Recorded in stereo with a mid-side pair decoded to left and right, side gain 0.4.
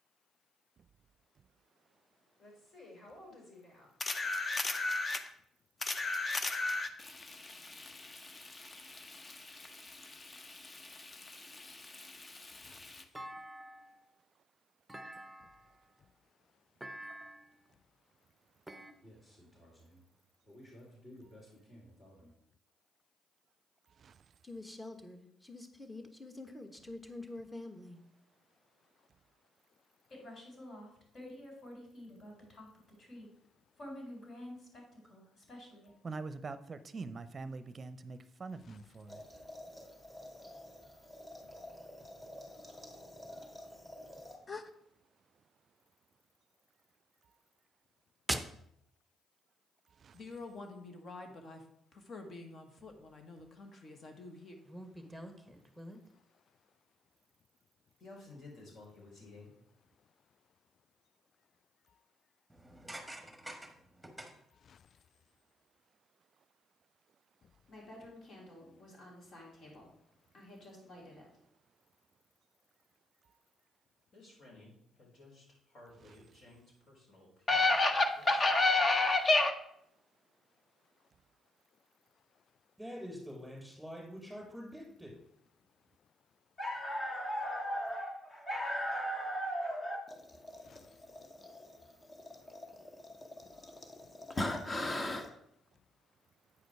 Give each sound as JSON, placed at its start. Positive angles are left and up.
{"t": 2.4, "sound": "a woman speaking", "azimuth_deg": 60, "distance_m": 5.0}
{"t": 4.0, "sound": "a camera shutter", "azimuth_deg": 30, "distance_m": 0.8}
{"t": 7.0, "sound": "frying", "azimuth_deg": 30, "distance_m": 0.8}
{"t": 13.2, "sound": "a clunk", "azimuth_deg": -15, "distance_m": 0.7}
{"t": 19.0, "sound": "a man speaking", "azimuth_deg": 35, "distance_m": 3.0}
{"t": 24.4, "sound": "a woman speaking", "azimuth_deg": 10, "distance_m": 1.2}
{"t": 30.1, "sound": "a woman speaking", "azimuth_deg": 50, "distance_m": 4.5}
{"t": 36.0, "sound": "a man speaking", "azimuth_deg": -40, "distance_m": 0.7}
{"t": 39.1, "sound": "boiling", "azimuth_deg": 15, "distance_m": 2.5}
{"t": 44.5, "sound": "a gasp", "azimuth_deg": 25, "distance_m": 0.6}
{"t": 48.3, "sound": "tapping", "azimuth_deg": -10, "distance_m": 0.7}
{"t": 50.1, "sound": "a woman speaking", "azimuth_deg": 50, "distance_m": 1.4}
{"t": 54.6, "sound": "a woman speaking", "azimuth_deg": 0, "distance_m": 1.4}
{"t": 58.0, "sound": "a man speaking", "azimuth_deg": 60, "distance_m": 4.0}
{"t": 62.5, "sound": "dishes clattering", "azimuth_deg": -5, "distance_m": 1.3}
{"t": 67.7, "sound": "a woman speaking", "azimuth_deg": 55, "distance_m": 3.5}
{"t": 74.1, "sound": "a woman speaking", "azimuth_deg": 60, "distance_m": 4.0}
{"t": 77.5, "sound": "a scream", "azimuth_deg": 30, "distance_m": 0.9}
{"t": 82.8, "sound": "a man speaking", "azimuth_deg": -5, "distance_m": 3.0}
{"t": 86.6, "sound": "a dog barking", "azimuth_deg": 40, "distance_m": 1.9}
{"t": 90.1, "sound": "boiling", "azimuth_deg": 30, "distance_m": 1.1}
{"t": 94.3, "sound": "breathing", "azimuth_deg": 25, "distance_m": 1.1}